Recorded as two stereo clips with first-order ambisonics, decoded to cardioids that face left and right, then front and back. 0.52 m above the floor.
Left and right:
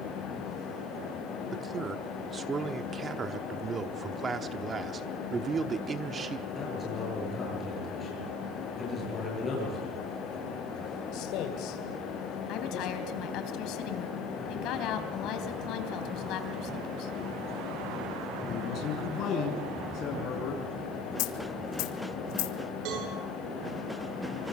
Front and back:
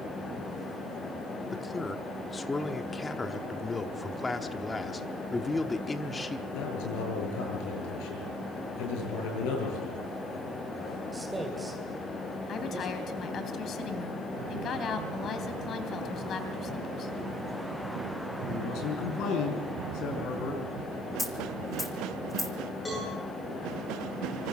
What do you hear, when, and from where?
1.5 s a man speaking: 55° right, 1.0 m
6.5 s a man speaking: 20° left, 9 m
11.1 s a man speaking: 100° left, 2 m
12.5 s a woman speaking: 55° left, 3 m
18.5 s a man speaking: 40° left, 5.5 m
21.2 s a dropped coin: 80° left, 1.3 m
22.9 s a cowbell: 80° right, 9 m